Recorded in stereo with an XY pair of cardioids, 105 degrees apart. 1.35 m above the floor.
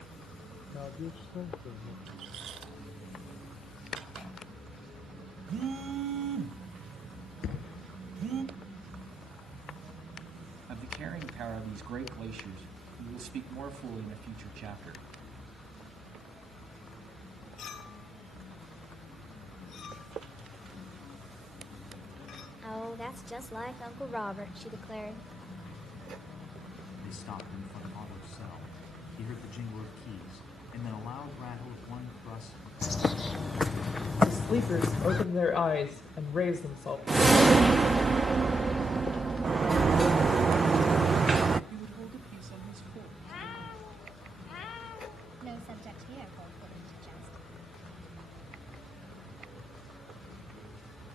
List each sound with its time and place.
0.7 s a man speaking: 70° left, 0.9 m
2.1 s a squeak: 65° right, 3 m
5.5 s a phone buzzing: 50° right, 1.6 m
7.4 s a thud: 70° left, 4 m
10.7 s a man speaking: 70° right, 3 m
17.6 s a clink: 70° left, 3.5 m
22.6 s a woman speaking: 5° left, 1.2 m
27.0 s a man speaking: 70° left, 3.5 m
32.8 s a bird: 35° left, 0.5 m
34.2 s a woman speaking: 50° left, 1.8 m
37.1 s a whoosh: 30° right, 0.9 m
39.4 s a sliding door: 35° right, 0.6 m
41.7 s a woman speaking: 65° right, 1.6 m
43.2 s a cat meowing: 60° left, 3 m
45.4 s a woman speaking: 55° right, 2 m